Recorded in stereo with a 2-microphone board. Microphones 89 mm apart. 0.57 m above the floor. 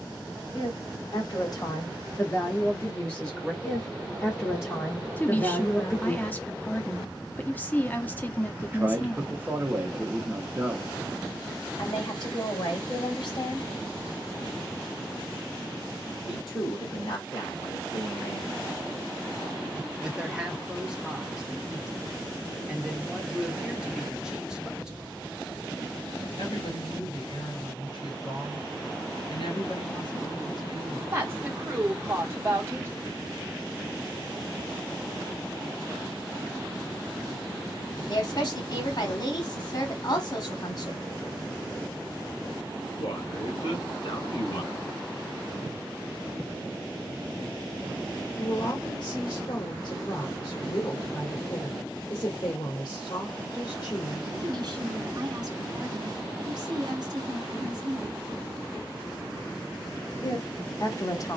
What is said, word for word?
If, after a time, the value of the use is great, if, after a time, to the be value sure, of the I ask your pardon, but you see, I was taking up with Miss Tried to put the thought away, but it would not go. And they have to go away, do you understand? He, too, had been knocked down by the fleeing rain. With their half-closed eyes, they looked at him, and then one who appeared to be the chief spoke to him. Everybody knew the errand on which he had gone, and everybody wanted to know what to do. That's the cruel part about it. They're especially favored by the ladies to serve at all social functions. Why, Elsa, tell me why. You will often see stones and rocks riddled by the foot, as if they were as soft as cheese. To be sure, I ask your pardon. You see, I was taking up with Miss Henry. If, after a time,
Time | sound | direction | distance
0.5 | a woman speaking | 60° left (ahead or behind) | 1.9 m
3.6 | a woman speaking | 30° left (ahead or behind) | 1.5 m
5.2 | a woman speaking | 20° left (ahead or behind) | 0.6 m
8.6 | a man speaking | 20° right (ahead or behind) | 0.7 m
11.8 | a woman speaking | 60° left (ahead or behind) | 2 m
16.3 | a man speaking | 55° left (ahead or behind) | 1.8 m
20.0 | a man speaking | 10° right (ahead or behind) | 1.2 m
26.4 | a woman speaking | 60° left (ahead or behind) | 2.5 m
31.1 | a woman speaking | 25° right (ahead or behind) | 0.9 m
38.1 | a woman speaking | 55° left (ahead or behind) | 1.0 m
43.0 | a man speaking | 70° left (ahead or behind) | 2 m
48.4 | a woman speaking | 55° left (ahead or behind) | 1.4 m
54.4 | a woman speaking | 50° right (ahead or behind) | 1.4 m
60.2 | a woman speaking | 40° left (ahead or behind) | 0.9 m